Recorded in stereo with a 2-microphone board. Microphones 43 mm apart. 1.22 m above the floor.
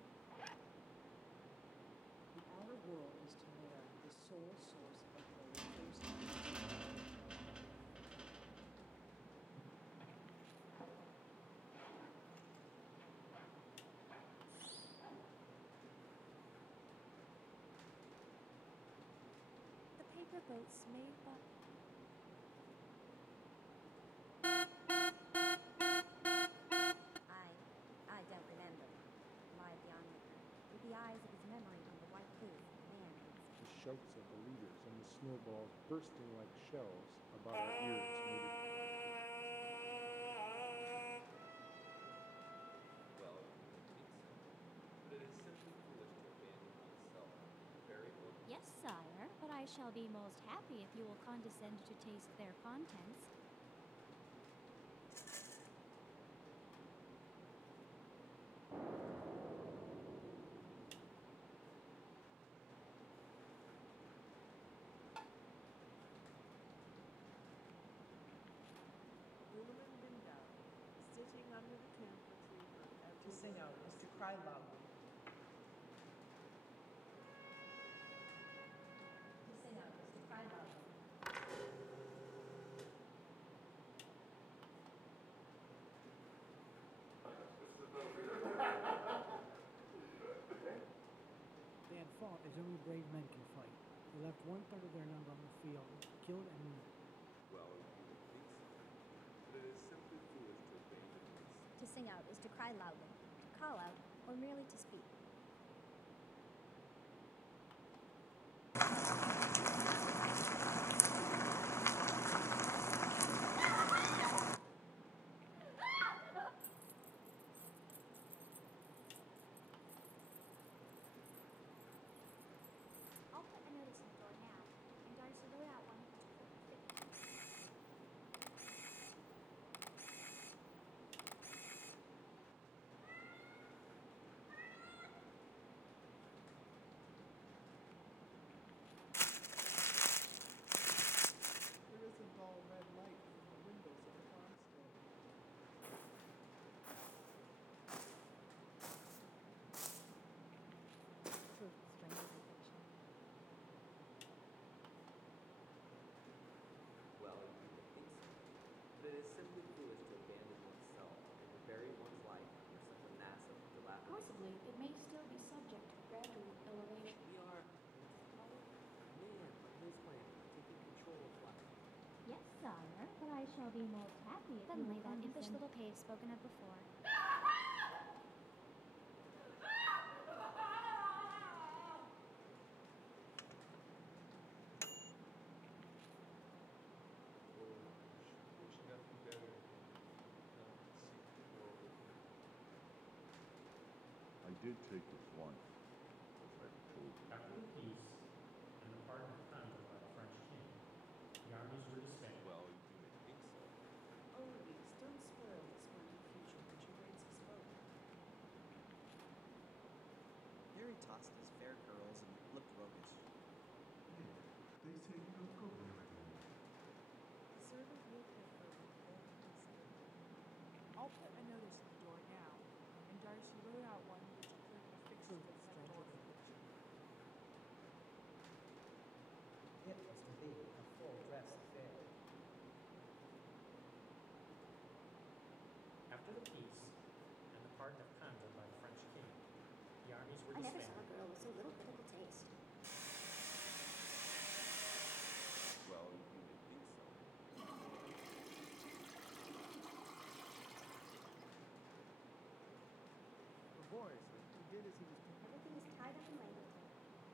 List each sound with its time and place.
0.3 s a zipper: 25° left (ahead or behind), 1.1 m
2.4 s a woman speaking: 10° right (ahead or behind), 2 m
5.0 s a rattle: 20° right (ahead or behind), 0.7 m
9.6 s a zipper: 30° left (ahead or behind), 8 m
14.5 s a siren: 60° right (ahead or behind), 8 m
20.0 s a woman speaking: 60° right (ahead or behind), 0.5 m
24.4 s an alarm: 40° left (ahead or behind), 0.8 m
27.3 s a woman speaking: 80° right, 1.4 m
33.6 s a man speaking: 5° right (ahead or behind), 0.9 m
37.5 s singing: 80° left, 2 m
41.3 s a trumpet: 85° right, 9.5 m
43.1 s a man speaking: 15° right (ahead or behind), 5 m
48.5 s a woman speaking: centre (ahead or behind), 0.7 m
55.0 s a rattle: 75° left (ahead or behind), 2 m
58.7 s an explosion: 75° right (ahead or behind), 6.5 m
65.2 s tapping: 20° right (ahead or behind), 1.0 m
69.5 s a woman speaking: 75° left (ahead or behind), 1.3 m
73.2 s a woman speaking: 80° left, 6 m
75.3 s a cupboard door: 60° left (ahead or behind), 4 m
77.1 s a trumpet: 85° right, 4.5 m
79.5 s a woman speaking: 70° right (ahead or behind), 6 m
81.2 s a drill: 10° left (ahead or behind), 3.5 m
87.2 s laughter: 40° right (ahead or behind), 3 m
91.9 s a man speaking: 50° right (ahead or behind), 0.9 m
97.5 s a man speaking: 85° left, 3 m
101.8 s a woman speaking: 70° left (ahead or behind), 1.2 m
108.8 s frying: 80° left, 0.5 m
113.6 s a scream: 30° right (ahead or behind), 1.1 m
116.6 s keys jangling: 45° right (ahead or behind), 0.7 m
123.3 s a woman speaking: 60° right (ahead or behind), 3 m
126.9 s a camera shutter: 50° left (ahead or behind), 1.2 m
133.0 s a cat meowing: 45° right (ahead or behind), 4 m
139.1 s crumpling: 65° left (ahead or behind), 0.6 m
141.9 s a woman speaking: 5° right (ahead or behind), 1.6 m
145.8 s footsteps: 35° left (ahead or behind), 4.5 m; by 152.3 s 25° right (ahead or behind), 4 m
151.5 s a woman speaking: 25° left (ahead or behind), 1.0 m
157.2 s a man speaking: 70° right (ahead or behind), 3 m
164.1 s a woman speaking: 30° right (ahead or behind), 3.5 m
167.2 s a man speaking: 55° left (ahead or behind), 4 m
172.3 s a woman speaking: 25° left (ahead or behind), 1.9 m
174.7 s a woman speaking: 10° right (ahead or behind), 1.4 m
177.0 s a scream: 35° right (ahead or behind), 6 m
183.4 s a microwave: 75° left (ahead or behind), 0.5 m
187.5 s a man speaking: 20° right (ahead or behind), 4.5 m
194.4 s a man speaking: 60° right (ahead or behind), 0.8 m
197.3 s a man speaking: 50° right (ahead or behind), 8 m
202.4 s a man speaking: 15° right (ahead or behind), 1.1 m
204.3 s a woman speaking: centre (ahead or behind), 5.5 m
210.7 s a man speaking: 90° right, 1.6 m
214.1 s a man speaking: 10° left (ahead or behind), 9 m
217.5 s a woman speaking: 75° right (ahead or behind), 1.7 m
221.0 s a woman speaking: 60° right (ahead or behind), 1.7 m
225.2 s a woman speaking: 70° left (ahead or behind), 1.3 m
229.8 s a man speaking: 65° left (ahead or behind), 5.5 m
236.1 s a man speaking: 65° right (ahead or behind), 5 m
240.5 s a woman speaking: 80° right, 3.5 m
242.8 s hammering: 65° right (ahead or behind), 5 m
245.8 s a man speaking: 70° left (ahead or behind), 2 m
247.5 s a toilet flushing: 5° right (ahead or behind), 3 m
253.8 s a man speaking: 75° left (ahead or behind), 0.6 m
255.4 s a woman speaking: 85° right, 4.5 m